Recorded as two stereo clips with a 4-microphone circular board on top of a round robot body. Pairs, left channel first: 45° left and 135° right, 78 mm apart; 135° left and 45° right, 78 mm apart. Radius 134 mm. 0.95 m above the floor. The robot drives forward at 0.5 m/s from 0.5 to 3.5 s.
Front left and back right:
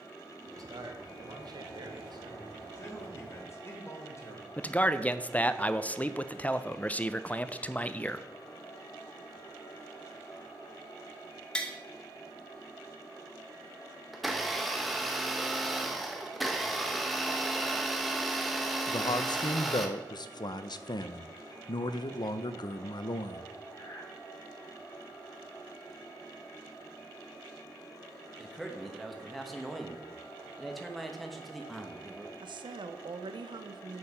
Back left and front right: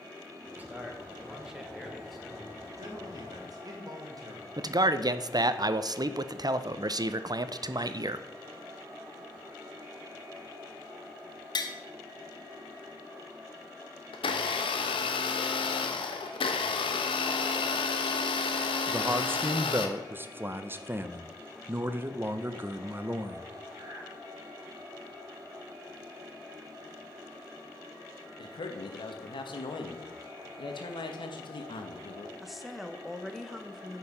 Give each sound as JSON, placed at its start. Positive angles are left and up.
{"t": 0.4, "sound": "a man speaking", "azimuth_deg": -105, "distance_m": 1.5}
{"t": 2.8, "sound": "a man speaking", "azimuth_deg": -5, "distance_m": 2.5}
{"t": 4.6, "sound": "a man speaking", "azimuth_deg": -25, "distance_m": 0.5}
{"t": 11.6, "sound": "tapping", "azimuth_deg": 125, "distance_m": 1.0}
{"t": 14.1, "sound": "a blender", "azimuth_deg": 135, "distance_m": 0.6}
{"t": 18.9, "sound": "a man speaking", "azimuth_deg": 20, "distance_m": 0.5}
{"t": 23.8, "sound": "breathing", "azimuth_deg": 5, "distance_m": 1.4}
{"t": 28.4, "sound": "a man speaking", "azimuth_deg": 135, "distance_m": 1.2}
{"t": 32.4, "sound": "a woman speaking", "azimuth_deg": -135, "distance_m": 0.7}